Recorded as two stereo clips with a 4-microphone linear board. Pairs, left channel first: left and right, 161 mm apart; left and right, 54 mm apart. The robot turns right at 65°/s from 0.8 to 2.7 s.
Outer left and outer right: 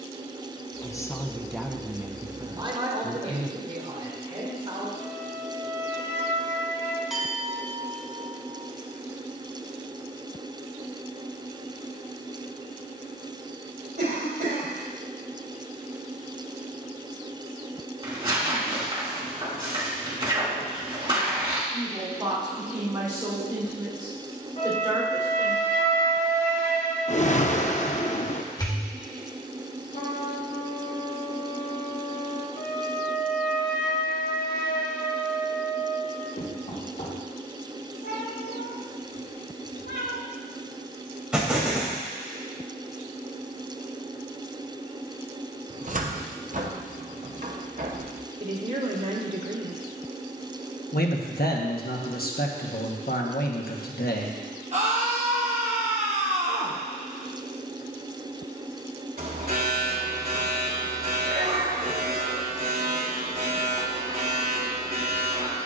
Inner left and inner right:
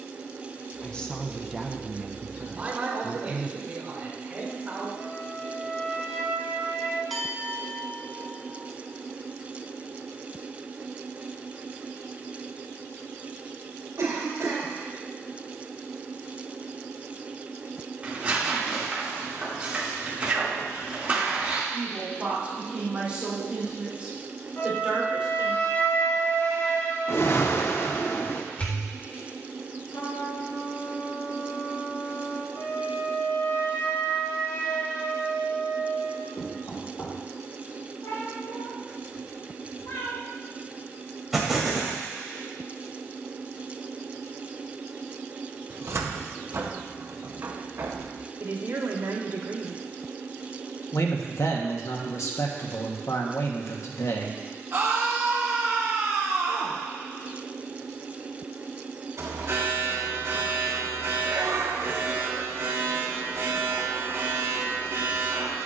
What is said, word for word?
I saw your dad with Amanda first. My, my observation would be on a ten thousand... Evil thoughts became my sole intimates. The darkest and... It is nearly ninety degrees. Weymouth then was not the respectable and farm Weymouth of today. Ah!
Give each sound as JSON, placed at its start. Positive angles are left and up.
{"t": 0.8, "sound": "a woman speaking", "side_deg": 20, "distance_m": 0.6}
{"t": 2.5, "sound": "a man speaking", "side_deg": -20, "distance_m": 2.5}
{"t": 5.0, "sound": "a flute", "side_deg": -35, "distance_m": 1.6}
{"t": 7.1, "sound": "a clink", "side_deg": 0, "distance_m": 1.9}
{"t": 14.0, "sound": "a cough", "side_deg": -75, "distance_m": 3.0}
{"t": 18.0, "sound": "tearing paper", "side_deg": -30, "distance_m": 2.0}
{"t": 21.7, "sound": "a woman speaking", "side_deg": -25, "distance_m": 3.5}
{"t": 24.6, "sound": "a flute", "side_deg": 40, "distance_m": 2.5}
{"t": 27.1, "sound": "a whoosh", "side_deg": 45, "distance_m": 0.6}
{"t": 28.6, "sound": "a pop", "side_deg": 25, "distance_m": 1.4}
{"t": 29.9, "sound": "a trumpet", "side_deg": 70, "distance_m": 1.4}
{"t": 32.6, "sound": "a flute", "side_deg": 65, "distance_m": 1.6}
{"t": 36.4, "sound": "knocking", "side_deg": 60, "distance_m": 2.0}
{"t": 38.0, "sound": "a cat meowing", "side_deg": 70, "distance_m": 4.0}
{"t": 41.3, "sound": "an explosion", "side_deg": -5, "distance_m": 3.5}
{"t": 45.7, "sound": "a cupboard door", "side_deg": -50, "distance_m": 0.7}
{"t": 48.4, "sound": "a woman speaking", "side_deg": -75, "distance_m": 1.6}
{"t": 50.9, "sound": "a man speaking", "side_deg": 65, "distance_m": 1.1}
{"t": 54.7, "sound": "a scream", "side_deg": -45, "distance_m": 1.1}
{"t": 59.2, "sound": "an alarm", "side_deg": -65, "distance_m": 3.0}